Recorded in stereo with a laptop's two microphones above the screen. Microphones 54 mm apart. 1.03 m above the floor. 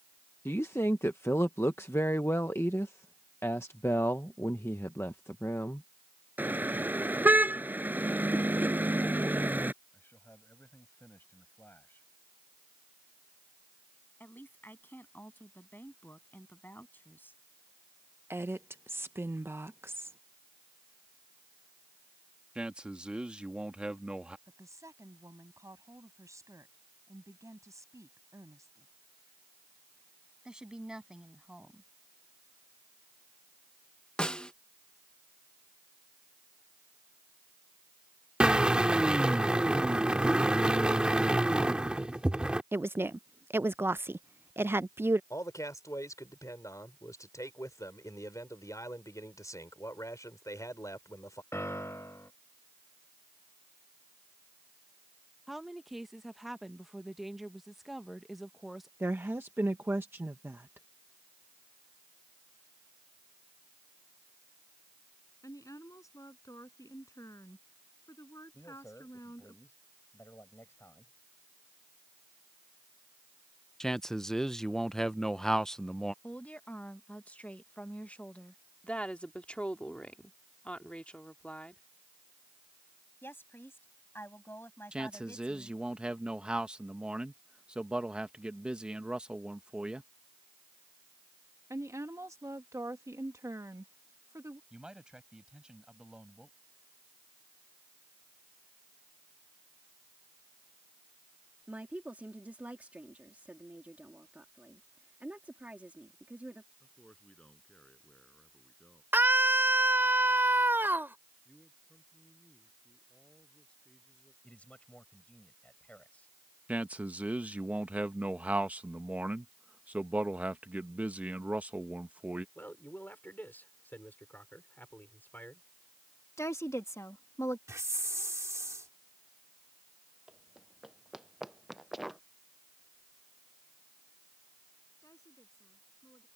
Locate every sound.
0.5 s a woman speaking: 50° left (ahead or behind)
6.4 s a car horn: 35° right (ahead or behind)
9.9 s a man speaking: 40° left (ahead or behind)
14.2 s a woman speaking: 40° left (ahead or behind)
18.3 s a woman speaking: 45° right (ahead or behind)
22.6 s a man speaking: 20° right (ahead or behind)
24.5 s a woman speaking: 75° right (ahead or behind)
30.4 s a woman speaking: 15° right (ahead or behind)
34.2 s a snare drum: 15° left (ahead or behind)
38.4 s a drill: 20° right (ahead or behind)
42.7 s a woman speaking: 45° right (ahead or behind)
45.3 s a man speaking: 85° left
51.5 s a piano: 55° left (ahead or behind)
55.5 s a woman speaking: 5° right (ahead or behind)
59.0 s a woman speaking: 45° right (ahead or behind)
65.4 s a woman speaking: 80° left
68.5 s a man speaking: 50° left (ahead or behind)
73.8 s a man speaking: 10° left (ahead or behind)
76.2 s a woman speaking: 25° left (ahead or behind)
78.8 s a woman speaking: 20° left (ahead or behind)
83.2 s a woman speaking: 45° left (ahead or behind)
84.9 s a man speaking: 15° right (ahead or behind)
91.7 s a woman speaking: 70° right (ahead or behind)
94.7 s a man speaking: 15° right (ahead or behind)
101.7 s a woman speaking: 30° right (ahead or behind)
106.8 s a man speaking: 15° left (ahead or behind)
109.1 s a scream: 40° right (ahead or behind)
111.5 s a man speaking: 20° left (ahead or behind)
114.4 s a man speaking: 25° left (ahead or behind)
116.7 s a man speaking: 25° right (ahead or behind)
122.5 s a man speaking: 35° left (ahead or behind)
126.4 s a woman speaking: 65° left (ahead or behind)
127.7 s a hiss: 65° right (ahead or behind)
130.3 s running footsteps: 10° right (ahead or behind); by 132.2 s centre (ahead or behind)
135.0 s a woman speaking: 85° left